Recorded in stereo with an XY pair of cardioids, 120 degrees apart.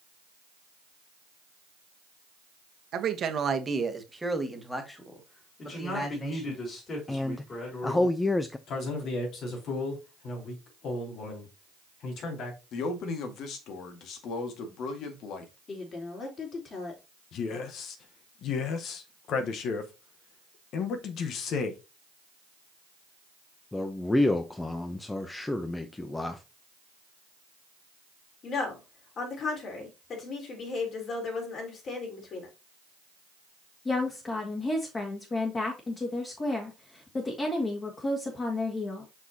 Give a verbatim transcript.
Every general idea is purely intellectual, It but should the not be imagination. kneaded as stiff as And sweet bread, a or whole year's go- Tarzan of the Apes is a fool and a weak old woman, and he turned back. The opening of this door disclosed a brilliant light. He had been elected to tell it. Yes, yes, cried the sheriff. And what did you say? The real clowns are sure to make you laugh. You know, on the contrary, that Dimitri behaved as though there was an understanding between us. Young Scott and his friends ran back into their square, but the enemy were close upon their heel.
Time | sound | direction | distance
2.9 | a man speaking | 60° right | 1.3 m
5.6 | a man speaking | 40° left | 3.5 m
7.1 | a man speaking | 15° left | 0.5 m
8.7 | a man speaking | 70° left | 4 m
12.7 | a man speaking | 70° left | 1.9 m
15.7 | a woman speaking | 45° left | 3.5 m
17.3 | a man speaking | 65° left | 1.1 m
23.7 | a man speaking | 15° left | 0.7 m
28.4 | a woman speaking | 50° left | 3.5 m
33.9 | a woman speaking | 30° left | 1.9 m